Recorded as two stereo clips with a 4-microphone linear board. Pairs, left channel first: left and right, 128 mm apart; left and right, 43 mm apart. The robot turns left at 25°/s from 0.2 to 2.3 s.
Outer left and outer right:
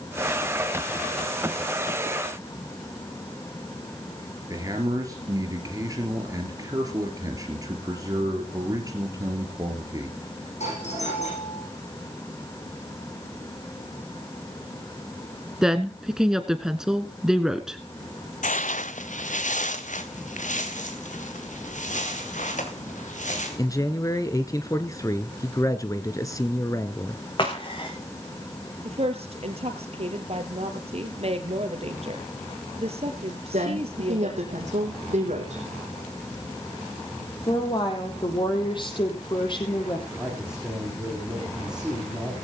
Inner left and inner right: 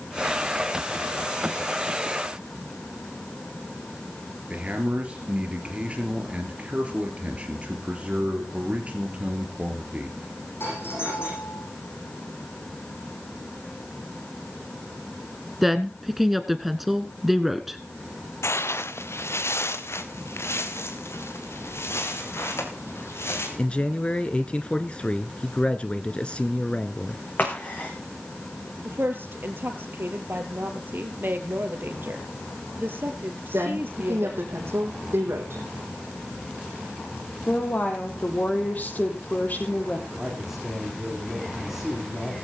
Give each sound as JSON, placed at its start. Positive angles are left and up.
{"t": 4.5, "sound": "a man speaking", "side_deg": -30, "distance_m": 2.5}
{"t": 10.6, "sound": "a doorbell", "side_deg": 60, "distance_m": 10.0}
{"t": 15.6, "sound": "a woman speaking", "side_deg": -5, "distance_m": 1.2}
{"t": 18.4, "sound": "footsteps", "side_deg": 85, "distance_m": 0.6}
{"t": 23.6, "sound": "a man speaking", "side_deg": 25, "distance_m": 1.2}
{"t": 27.4, "sound": "a crack", "side_deg": 40, "distance_m": 4.5}
{"t": 28.9, "sound": "a woman speaking", "side_deg": -55, "distance_m": 2.5}
{"t": 33.5, "sound": "a woman speaking", "side_deg": -65, "distance_m": 5.5}
{"t": 37.5, "sound": "a woman speaking", "side_deg": 40, "distance_m": 4.0}
{"t": 40.1, "sound": "a man speaking", "side_deg": -5, "distance_m": 10.0}